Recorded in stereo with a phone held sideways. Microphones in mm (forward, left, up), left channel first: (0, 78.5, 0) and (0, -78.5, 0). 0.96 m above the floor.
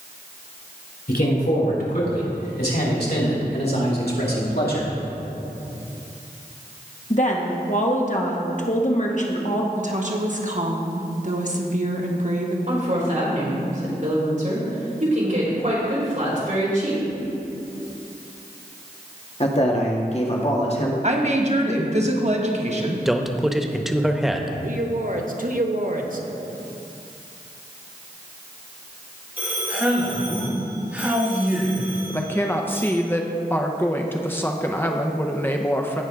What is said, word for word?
He came forward quickly, his hand extended and his eyes expressing pleasure. Then Wali Dad told the merchant all. Natasha was calm, though a severe and grave. On Fourth Avenue, said Billy Windsor, you can get quite good flats very cheap. At that, I gave up all attempt. I majored in physical education. Don't put it into her head. To your wards, to your wards. Hello, how are you? I cannot see that our going to the sunken island would enable our friend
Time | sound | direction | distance
1.1 | a man speaking | 70° left (ahead or behind) | 4 m
7.1 | a woman speaking | 50° left (ahead or behind) | 1.4 m
9.8 | a woman speaking | 50° right (ahead or behind) | 1.2 m
12.7 | a woman speaking | 50° right (ahead or behind) | 3.5 m
19.4 | a man speaking | 40° left (ahead or behind) | 1.4 m
21.0 | a woman speaking | 45° right (ahead or behind) | 1.3 m
23.1 | a man speaking | centre (ahead or behind) | 0.8 m
24.6 | a man speaking | 55° right (ahead or behind) | 1.1 m
29.4 | a man speaking | 10° right (ahead or behind) | 2.5 m
32.1 | a woman speaking | 15° left (ahead or behind) | 0.6 m